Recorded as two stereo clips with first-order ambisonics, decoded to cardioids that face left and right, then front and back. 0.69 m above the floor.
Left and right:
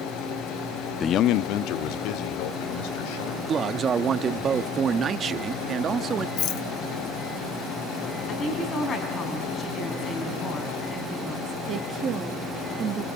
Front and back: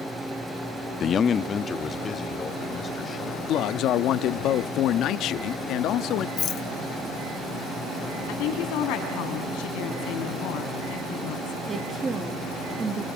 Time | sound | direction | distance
1.0 | a man speaking | 35° left | 0.5 m
3.5 | a man speaking | 30° right | 0.7 m
6.4 | a rattle | 55° left | 1.5 m
8.3 | a woman speaking | 25° left | 5 m
11.7 | a woman speaking | 125° right | 1.2 m